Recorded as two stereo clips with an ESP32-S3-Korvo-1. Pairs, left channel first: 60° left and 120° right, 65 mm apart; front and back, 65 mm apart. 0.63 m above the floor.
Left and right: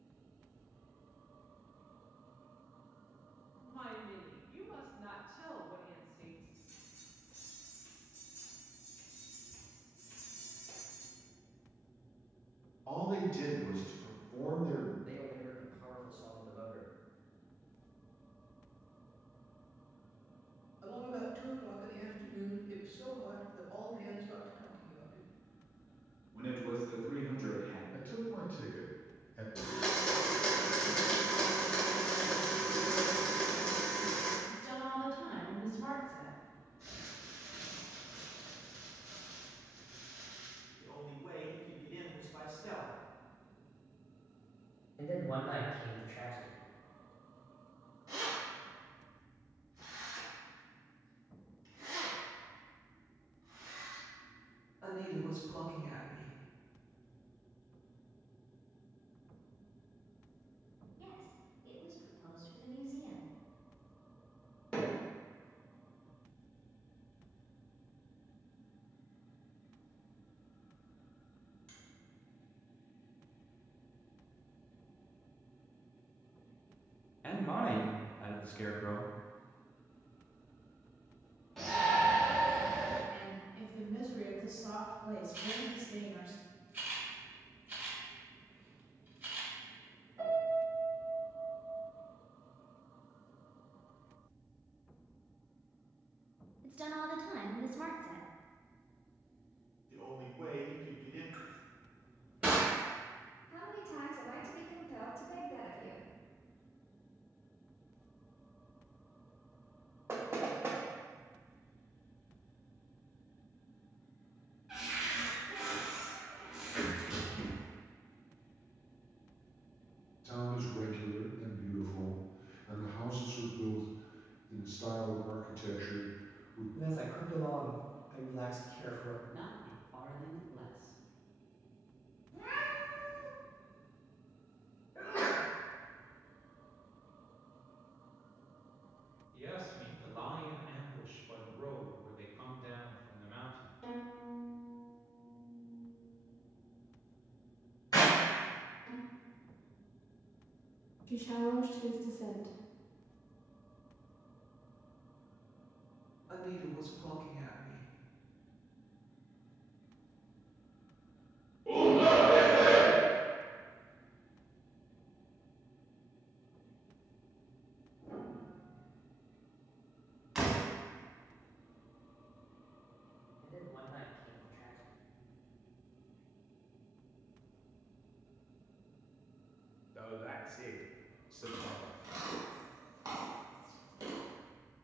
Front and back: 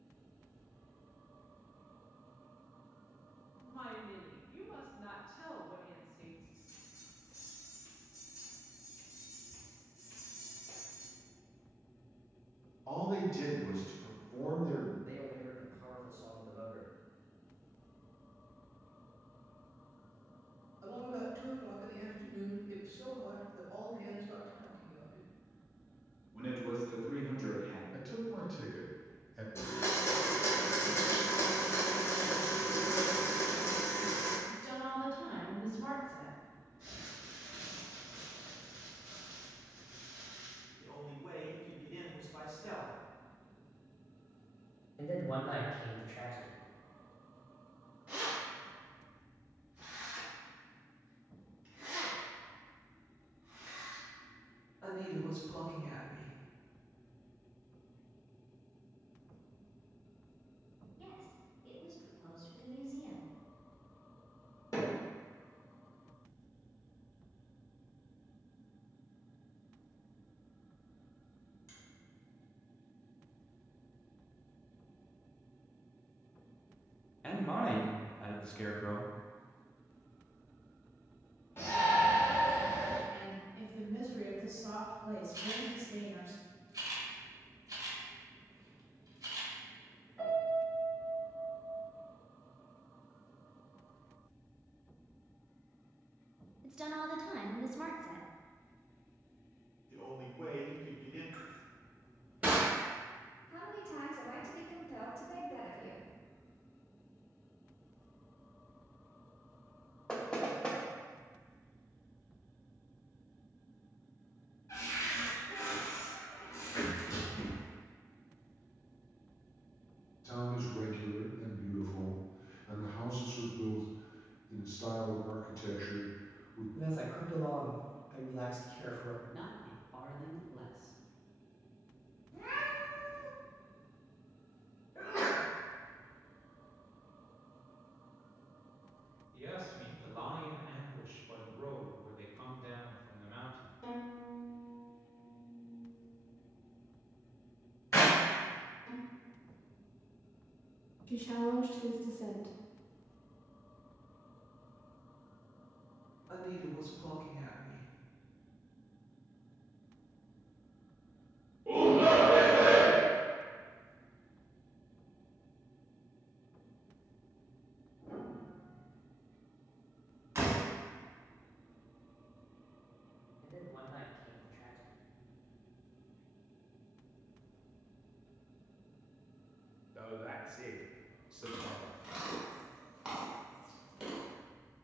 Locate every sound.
3.6 s a woman speaking: 5° left, 1.1 m; by 6.3 s 95° right, 1.4 m
6.4 s a bell: 5° left, 1.0 m
12.9 s a man speaking: 5° right, 1.5 m
15.0 s a man speaking: straight behind, 0.8 m
20.8 s a man speaking: 160° right, 1.3 m
26.3 s a man speaking: 90° right, 1.5 m
27.9 s a man speaking: 85° left, 0.9 m
29.6 s a blender: 10° right, 0.6 m
34.5 s a woman speaking: 65° right, 1.8 m
36.8 s crumpling: 105° right, 1.6 m
40.8 s a man speaking: 10° left, 1.6 m
45.0 s a man speaking: 20° left, 1.7 m
48.1 s keys jangling: 110° right, 1.7 m
54.8 s a woman speaking: 65° right, 1.5 m
61.0 s a woman speaking: 85° right, 1.9 m
64.7 s hammering: 10° right, 1.5 m
71.7 s a finger snap: 10° right, 1.2 m
77.2 s a man speaking: 50° left, 0.5 m
81.6 s a shout: 25° right, 0.7 m
83.1 s a woman speaking: 160° right, 1.5 m
85.3 s a camera shutter: 175° right, 0.7 m
90.2 s a piano: 85° right, 1.7 m
96.6 s a woman speaking: 120° right, 0.5 m
99.9 s a man speaking: 65° right, 1.7 m
101.3 s crushing: 155° right, 1.2 m
103.5 s a woman speaking: 15° left, 1.8 m
110.1 s knocking: 75° right, 0.6 m
114.7 s a cupboard door: 40° right, 0.8 m
120.2 s a man speaking: 10° left, 1.5 m
126.7 s a man speaking: 45° left, 1.3 m
129.2 s a man speaking: 95° right, 0.7 m
132.3 s a cat meowing: 5° left, 1.9 m
134.9 s a sneeze: 15° left, 1.4 m
139.3 s a man speaking: 160° right, 1.0 m
143.8 s a violin: 25° right, 1.6 m
147.9 s a clap: 40° left, 1.7 m
151.1 s a woman speaking: 40° left, 0.6 m
156.3 s a woman speaking: 35° right, 1.5 m
161.7 s a shout: 165° left, 0.6 m
168.0 s a piano: 40° left, 1.6 m
170.3 s a door slam: 165° left, 0.9 m
173.4 s a man speaking: 10° left, 1.3 m
179.9 s a man speaking: 125° left, 0.5 m
181.4 s chewing: 100° right, 1.0 m